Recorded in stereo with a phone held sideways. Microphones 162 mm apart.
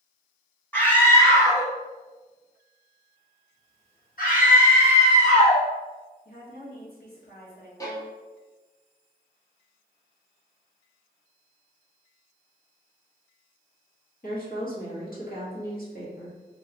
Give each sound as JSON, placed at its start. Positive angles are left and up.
{"t": 0.7, "sound": "a scream", "side_deg": 10, "distance_m": 1.4}
{"t": 6.2, "sound": "a woman speaking", "side_deg": 75, "distance_m": 1.6}
{"t": 7.8, "sound": "a violin", "side_deg": 20, "distance_m": 1.0}
{"t": 14.2, "sound": "a woman speaking", "side_deg": 65, "distance_m": 1.7}